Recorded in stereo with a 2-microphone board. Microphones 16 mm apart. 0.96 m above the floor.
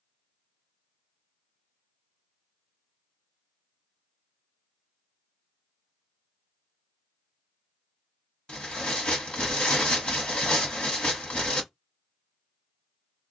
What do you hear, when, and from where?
8.5 s tearing paper: 65° left (ahead or behind), 1.5 m